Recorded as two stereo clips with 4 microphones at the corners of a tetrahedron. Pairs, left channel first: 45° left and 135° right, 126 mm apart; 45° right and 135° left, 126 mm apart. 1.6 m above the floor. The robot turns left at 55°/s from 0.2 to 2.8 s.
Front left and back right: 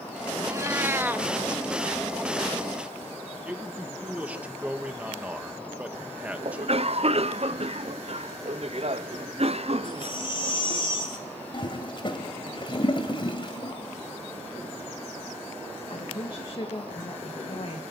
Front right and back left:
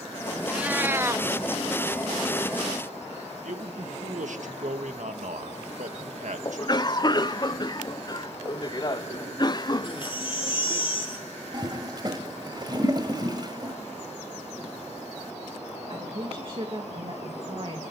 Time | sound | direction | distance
0.5 | a cat meowing | 150° right | 1.0 m
3.5 | a man speaking | 145° left | 1.7 m
6.5 | a cough | 100° right | 0.7 m
9.8 | a baby crying | straight ahead | 3.5 m
11.5 | a toilet flushing | 85° left | 2.5 m
15.9 | a woman speaking | 90° left | 2 m